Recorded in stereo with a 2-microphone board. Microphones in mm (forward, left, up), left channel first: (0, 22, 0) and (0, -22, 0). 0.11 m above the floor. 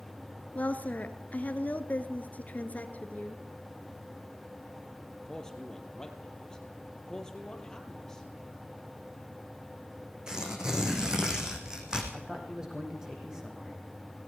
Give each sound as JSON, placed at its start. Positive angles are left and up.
{"t": 0.6, "sound": "a woman speaking", "side_deg": 35, "distance_m": 1.4}
{"t": 5.2, "sound": "a man speaking", "side_deg": 15, "distance_m": 2.5}
{"t": 10.3, "sound": "tearing paper", "side_deg": -15, "distance_m": 3.5}
{"t": 12.1, "sound": "a man speaking", "side_deg": -15, "distance_m": 5.0}